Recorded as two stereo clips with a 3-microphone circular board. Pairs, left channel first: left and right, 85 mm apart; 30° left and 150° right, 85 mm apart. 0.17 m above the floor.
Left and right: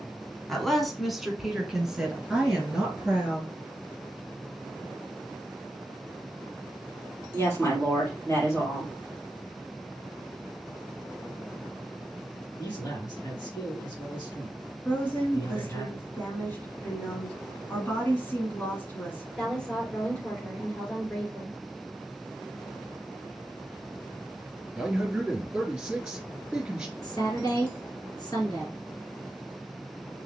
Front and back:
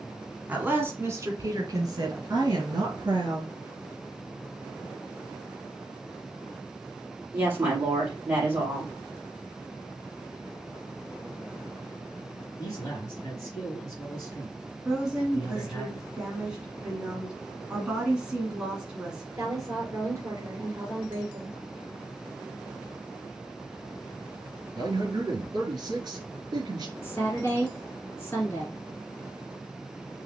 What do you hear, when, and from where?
0.5 s a woman speaking: 170° left, 1.2 m; by 3.4 s 170° right, 3 m
7.3 s a woman speaking: 145° left, 3.5 m
12.6 s a man speaking: 75° left, 2 m
14.8 s a woman speaking: 135° left, 1.4 m
19.4 s a woman speaking: 165° left, 3.5 m
24.8 s a man speaking: 170° right, 3 m
27.0 s a woman speaking: 80° left, 2.0 m